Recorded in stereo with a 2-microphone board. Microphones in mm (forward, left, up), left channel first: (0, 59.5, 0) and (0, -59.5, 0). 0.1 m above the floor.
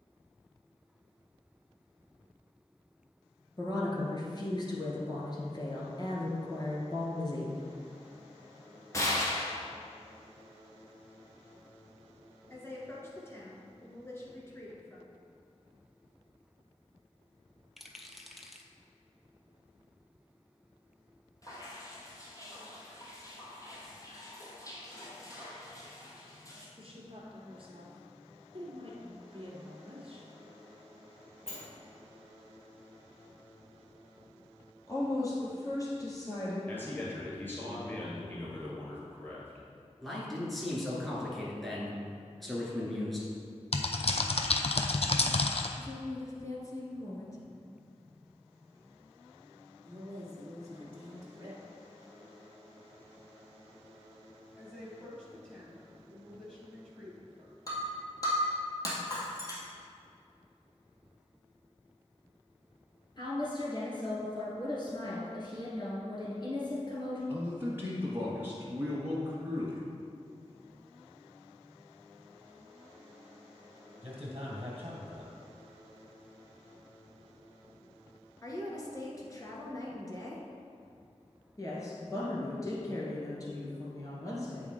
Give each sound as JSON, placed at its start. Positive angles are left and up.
{"t": 3.6, "sound": "a woman speaking", "side_deg": 35, "distance_m": 1.6}
{"t": 8.9, "sound": "a gunshot", "side_deg": 25, "distance_m": 1.7}
{"t": 12.5, "sound": "a woman speaking", "side_deg": 20, "distance_m": 1.6}
{"t": 17.8, "sound": "a rattle", "side_deg": 0, "distance_m": 0.6}
{"t": 21.4, "sound": "dripping", "side_deg": 30, "distance_m": 1.5}
{"t": 26.8, "sound": "a woman speaking", "side_deg": -45, "distance_m": 1.6}
{"t": 31.5, "sound": "a sliding door", "side_deg": 60, "distance_m": 1.6}
{"t": 34.9, "sound": "a woman speaking", "side_deg": 30, "distance_m": 2.5}
{"t": 36.7, "sound": "a man speaking", "side_deg": 15, "distance_m": 2.0}
{"t": 40.0, "sound": "a man speaking", "side_deg": 0, "distance_m": 1.6}
{"t": 43.7, "sound": "typing on a keyboard", "side_deg": 60, "distance_m": 0.6}
{"t": 45.8, "sound": "a woman speaking", "side_deg": 30, "distance_m": 1.3}
{"t": 49.9, "sound": "a woman speaking", "side_deg": -25, "distance_m": 1.9}
{"t": 54.6, "sound": "a woman speaking", "side_deg": 10, "distance_m": 2.5}
{"t": 57.7, "sound": "breaking glass", "side_deg": 30, "distance_m": 2.0}
{"t": 63.2, "sound": "a woman speaking", "side_deg": 40, "distance_m": 2.0}
{"t": 67.3, "sound": "a man speaking", "side_deg": -15, "distance_m": 1.6}
{"t": 74.0, "sound": "a man speaking", "side_deg": -45, "distance_m": 2.0}
{"t": 78.4, "sound": "a woman speaking", "side_deg": 30, "distance_m": 1.3}
{"t": 81.6, "sound": "a woman speaking", "side_deg": 30, "distance_m": 2.0}